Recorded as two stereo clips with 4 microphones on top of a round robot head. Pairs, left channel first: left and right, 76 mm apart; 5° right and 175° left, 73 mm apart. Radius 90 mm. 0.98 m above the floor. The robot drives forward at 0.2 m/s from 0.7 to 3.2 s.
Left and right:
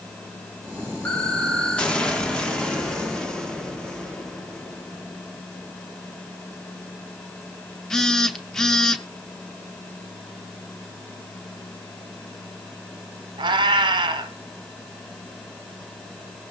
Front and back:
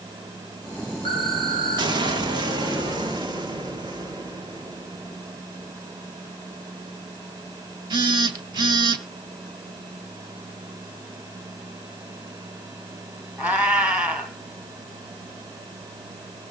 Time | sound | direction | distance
1.1 | an explosion | 165° left | 2 m
7.9 | a phone buzzing | 170° left | 0.6 m
13.4 | a cat meowing | 105° right | 1.5 m